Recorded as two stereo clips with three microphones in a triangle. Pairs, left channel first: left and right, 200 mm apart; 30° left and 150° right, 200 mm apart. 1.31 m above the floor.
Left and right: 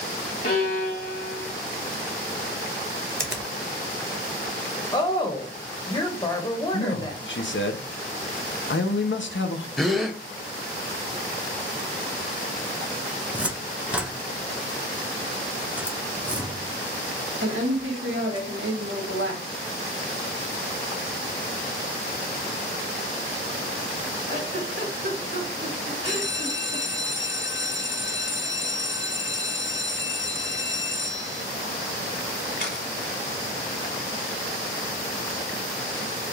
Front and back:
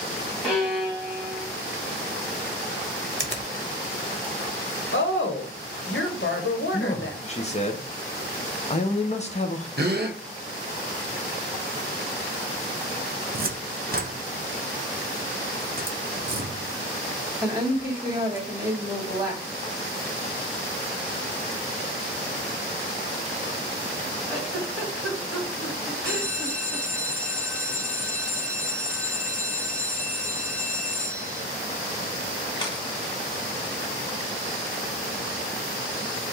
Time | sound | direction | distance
0.4 | a violin | 125° left | 1.7 m
3.2 | a finger snap | 120° right | 0.9 m
4.9 | a woman speaking | 25° left | 1.1 m
6.7 | a man speaking | 80° left | 0.6 m
9.8 | a gasp | straight behind | 0.7 m
13.3 | a cupboard door | 175° right | 0.5 m
17.4 | a woman speaking | 85° right | 2 m
24.3 | a giggle | 60° right | 2.5 m
26.1 | a bell | 110° left | 1.2 m
32.6 | a camera shutter | 90° left | 1.9 m